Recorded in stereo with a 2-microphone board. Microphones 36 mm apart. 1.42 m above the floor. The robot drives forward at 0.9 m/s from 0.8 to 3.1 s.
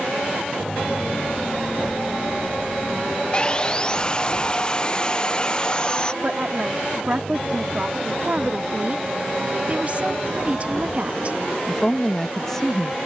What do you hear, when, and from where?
3.3 s sawing: 25° left (ahead or behind)
6.2 s a woman speaking: 35° right (ahead or behind)
8.2 s a woman speaking: 35° right (ahead or behind)
11.7 s a woman speaking: 10° left (ahead or behind)